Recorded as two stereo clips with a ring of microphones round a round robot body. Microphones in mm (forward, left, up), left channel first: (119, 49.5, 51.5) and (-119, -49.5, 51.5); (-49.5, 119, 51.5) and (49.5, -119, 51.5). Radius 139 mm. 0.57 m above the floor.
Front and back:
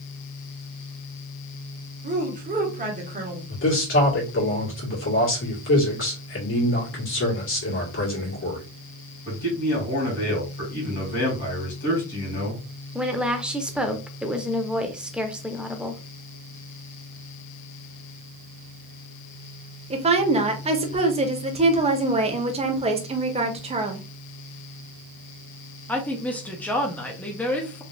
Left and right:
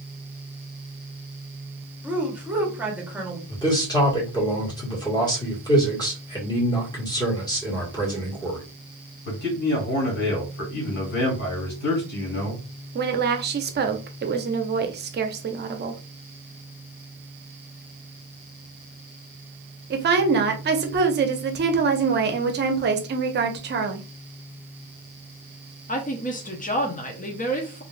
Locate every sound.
2.0 s a woman speaking: 145° right, 1.3 m
3.5 s a man speaking: 40° left, 1.8 m
9.2 s a man speaking: 75° left, 2 m
12.9 s a woman speaking: 75° right, 0.7 m
19.9 s a woman speaking: 100° right, 0.8 m
25.9 s a woman speaking: 100° left, 0.8 m